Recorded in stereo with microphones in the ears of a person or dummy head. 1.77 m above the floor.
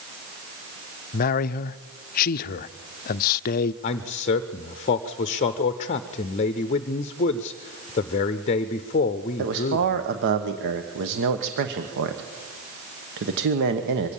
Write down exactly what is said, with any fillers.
Marry her, cheat her, and stay. I'm certain a fox was shot or trapped in Lady Widden's woods the very day before we What was drew. Far above the earth was no expression for it. To the two men in it,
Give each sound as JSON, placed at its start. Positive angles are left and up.
{"t": 1.1, "sound": "a man speaking", "side_deg": 50, "distance_m": 0.6}
{"t": 3.8, "sound": "a man speaking", "side_deg": 35, "distance_m": 0.6}
{"t": 9.4, "sound": "a man speaking", "side_deg": -60, "distance_m": 1.1}